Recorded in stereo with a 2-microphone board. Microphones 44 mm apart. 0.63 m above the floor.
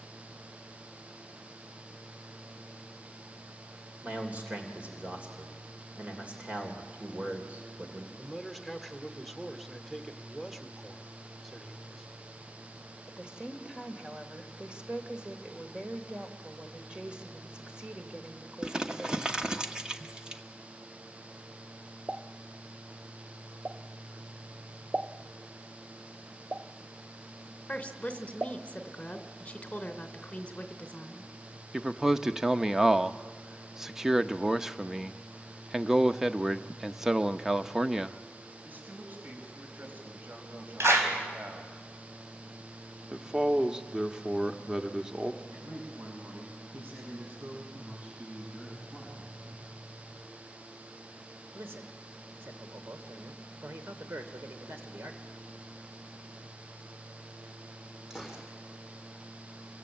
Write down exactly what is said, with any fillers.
My own strength is exhausted, and I must tell in a few words what would... The letters capture Wickley's horse, and I take it he was reformed, said Hades. At the same time, however, they spoke as if it were very doubtful whether Jason would succeed in getting the golden thread. First, listen to me, said the grub, and she told her about the Queen's wicked design. He proposed to tell me all, secure a divorce for me, and go with Edward and settle in California. It follows, therefore, that it is ultimately... Listen, said Popopo, for he thought the birds were getting the best of the argument.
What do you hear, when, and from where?
4.0 s a man speaking: 35° right (ahead or behind), 3 m
8.2 s a man speaking: centre (ahead or behind), 1.7 m
13.1 s a woman speaking: 25° right (ahead or behind), 2.5 m
18.6 s crumpling: 20° right (ahead or behind), 1.4 m
22.1 s a pop: 40° right (ahead or behind), 0.7 m
27.7 s a woman speaking: 30° left (ahead or behind), 2 m
31.7 s a man speaking: 10° right (ahead or behind), 0.8 m
38.6 s a man speaking: 40° right (ahead or behind), 4 m
40.8 s a clap: 80° right, 4.5 m
43.1 s a man speaking: 15° right (ahead or behind), 1.3 m
45.5 s a man speaking: 65° right (ahead or behind), 6.5 m
47.7 s a man speaking: 25° right (ahead or behind), 5.5 m
51.5 s a man speaking: 60° right (ahead or behind), 2.5 m
58.1 s a gunshot: 5° right (ahead or behind), 6.5 m